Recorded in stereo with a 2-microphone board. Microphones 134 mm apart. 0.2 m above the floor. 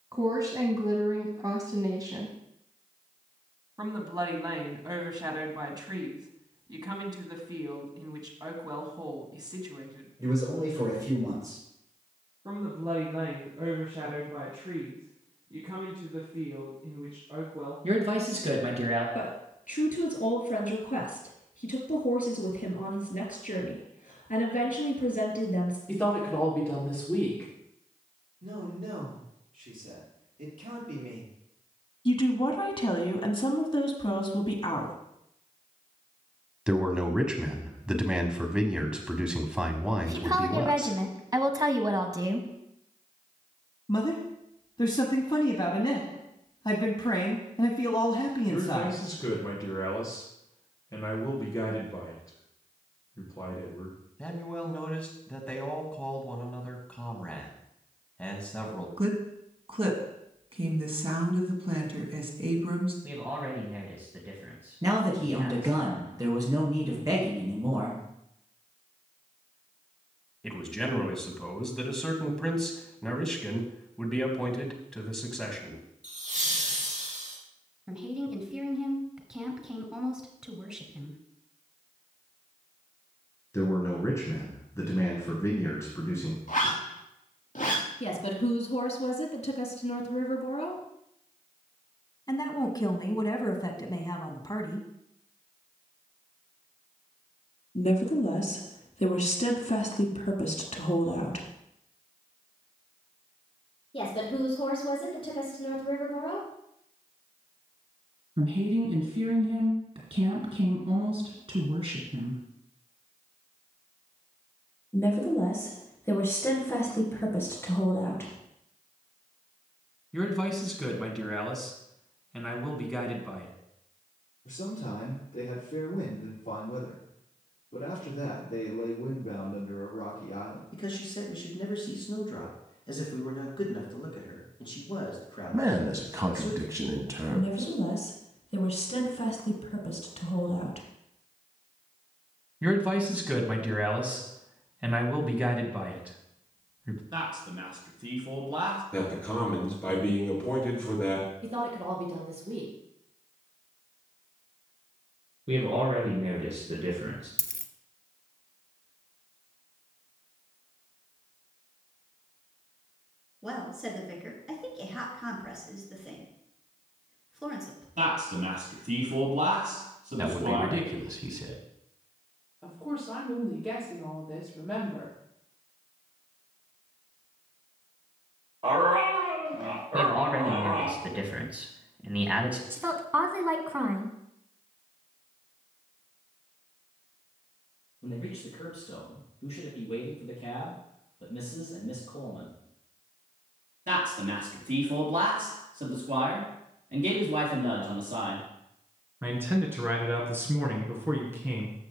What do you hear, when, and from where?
0.1 s a woman speaking: 25° right (ahead or behind), 1.2 m
3.8 s a woman speaking: 30° right (ahead or behind), 1.7 m
10.2 s a man speaking: 25° right (ahead or behind), 5.5 m
12.4 s a woman speaking: 35° right (ahead or behind), 2.5 m
17.8 s a man speaking: 50° right (ahead or behind), 3 m
19.1 s a woman speaking: 70° left (ahead or behind), 4 m
25.9 s a woman speaking: 10° left (ahead or behind), 5 m
28.4 s a man speaking: 75° right (ahead or behind), 4.5 m
32.0 s a woman speaking: 40° left (ahead or behind), 1.5 m
36.7 s a man speaking: 5° right (ahead or behind), 1.2 m
40.0 s a woman speaking: 25° right (ahead or behind), 1.1 m
43.9 s a man speaking: 35° left (ahead or behind), 1.2 m
48.5 s a man speaking: 25° left (ahead or behind), 3.5 m
54.2 s a man speaking: 10° left (ahead or behind), 1.5 m
59.0 s a woman speaking: 45° right (ahead or behind), 2.0 m
63.0 s a man speaking: 15° right (ahead or behind), 1.7 m
64.8 s a man speaking: 25° right (ahead or behind), 3.5 m
70.4 s a man speaking: centre (ahead or behind), 1.6 m
76.0 s laughter: 60° right (ahead or behind), 2.5 m
77.9 s a woman speaking: 10° right (ahead or behind), 1.5 m
83.5 s a man speaking: 20° left (ahead or behind), 2.5 m
86.5 s a zipper: 65° left (ahead or behind), 4 m
88.0 s a woman speaking: 55° left (ahead or behind), 2.0 m
92.3 s a woman speaking: 30° left (ahead or behind), 1.4 m
97.8 s a woman speaking: 55° left (ahead or behind), 1.7 m
103.9 s a woman speaking: 40° left (ahead or behind), 6 m
108.4 s a woman speaking: 45° right (ahead or behind), 2.5 m
114.9 s a woman speaking: 15° left (ahead or behind), 3 m
120.1 s a man speaking: centre (ahead or behind), 2 m
124.5 s a man speaking: 65° left (ahead or behind), 6 m
130.7 s a man speaking: 35° left (ahead or behind), 3.5 m
135.5 s a man speaking: 25° right (ahead or behind), 1.0 m
137.3 s a woman speaking: 50° left (ahead or behind), 2 m
142.6 s a man speaking: 10° right (ahead or behind), 1.5 m
147.1 s a man speaking: 30° right (ahead or behind), 3 m
148.9 s a man speaking: 10° left (ahead or behind), 4 m
151.4 s a woman speaking: 50° right (ahead or behind), 4 m
155.5 s a man speaking: 50° right (ahead or behind), 2.5 m
157.4 s a dropped coin: 80° left, 0.7 m
163.4 s a woman speaking: 5° right (ahead or behind), 3.5 m
168.0 s a man speaking: 70° right (ahead or behind), 5 m
170.2 s a man speaking: 25° right (ahead or behind), 1.7 m
172.6 s a woman speaking: 5° left (ahead or behind), 4.5 m
178.6 s a dog barking: 40° right (ahead or behind), 6 m
179.9 s a man speaking: 10° right (ahead or behind), 1.7 m
182.7 s a woman speaking: 15° right (ahead or behind), 1.4 m
188.0 s a man speaking: 50° left (ahead or behind), 4.5 m
193.9 s a man speaking: 70° right (ahead or behind), 4 m
199.2 s a man speaking: 15° right (ahead or behind), 2.5 m